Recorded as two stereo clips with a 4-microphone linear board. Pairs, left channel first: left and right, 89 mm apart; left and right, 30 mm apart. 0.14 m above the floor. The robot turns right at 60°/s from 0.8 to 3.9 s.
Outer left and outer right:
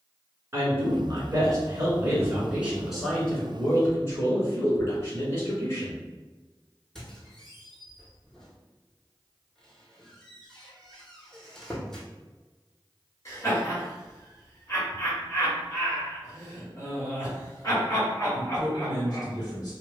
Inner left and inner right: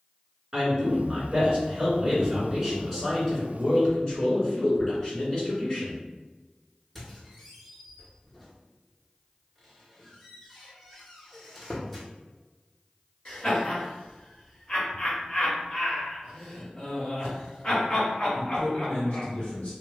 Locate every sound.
0.5 s a man speaking: 130° right, 1.7 m; by 5.9 s 55° left, 1.7 m
7.0 s a squeak: 5° left (ahead or behind), 1.1 m
13.2 s laughter: 35° left (ahead or behind), 1.9 m
18.3 s a man speaking: 40° left (ahead or behind), 1.9 m